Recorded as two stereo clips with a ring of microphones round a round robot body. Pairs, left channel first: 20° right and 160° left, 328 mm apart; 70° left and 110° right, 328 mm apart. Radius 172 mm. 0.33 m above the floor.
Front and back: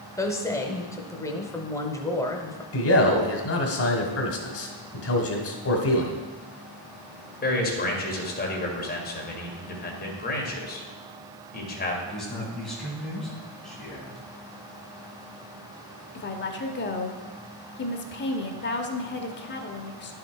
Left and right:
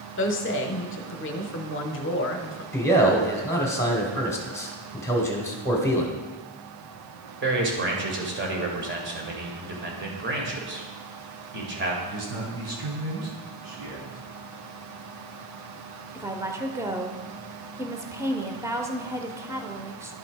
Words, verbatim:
So saying, he took the ring from one drawer. To yell is not a sign of earnestness, intelligence, or feeling. Various branches of study represent so many independent branches. Each have... Is not Eastern names? If I let her go, he must pay me a thousand head of cattle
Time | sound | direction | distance
0.2 | a woman speaking | 55° left | 1.0 m
2.7 | a man speaking | 10° right | 1.8 m
7.4 | a man speaking | 75° right | 1.9 m
12.1 | a man speaking | 110° right | 3 m
16.1 | a woman speaking | 35° right | 1.0 m